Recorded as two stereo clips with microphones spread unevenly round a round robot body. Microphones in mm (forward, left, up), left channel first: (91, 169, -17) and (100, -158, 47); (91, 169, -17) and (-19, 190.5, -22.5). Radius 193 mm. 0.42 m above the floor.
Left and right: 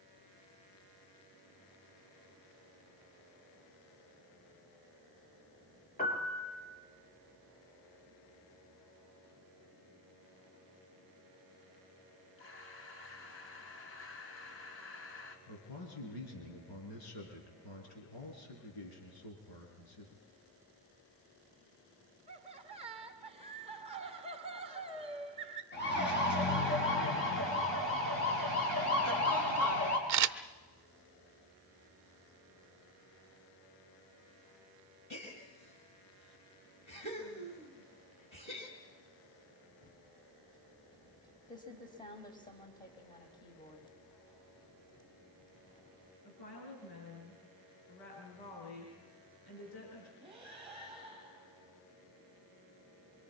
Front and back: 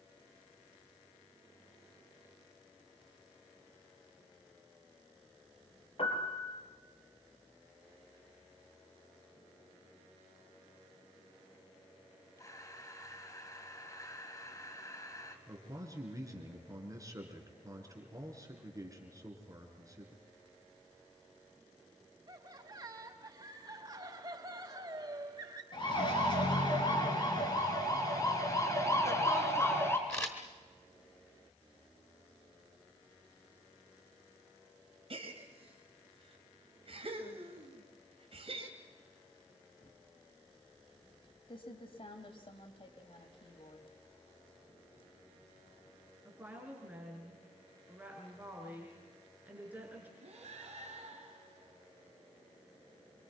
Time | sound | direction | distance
6.0 | a piano | 25° left | 5 m
12.4 | breathing | 50° left | 2.5 m
15.5 | a man speaking | 110° left | 5.5 m
22.3 | laughter | 165° right | 1.1 m
25.7 | a siren | 35° left | 6 m
30.1 | a camera shutter | 80° right | 0.7 m
35.1 | a gasp | 155° left | 3 m
39.8 | typing on a keyboard | 20° left | 3 m
46.2 | a woman speaking | 95° left | 6 m
50.2 | breathing | 165° right | 3 m